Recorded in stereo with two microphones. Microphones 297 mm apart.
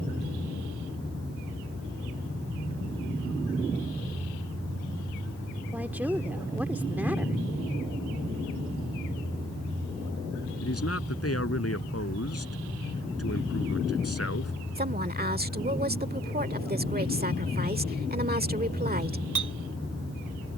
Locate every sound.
5.7 s a woman speaking: 5° right (ahead or behind)
10.6 s a man speaking: 50° left (ahead or behind)
14.8 s a woman speaking: 30° right (ahead or behind)
19.4 s a clink: 80° right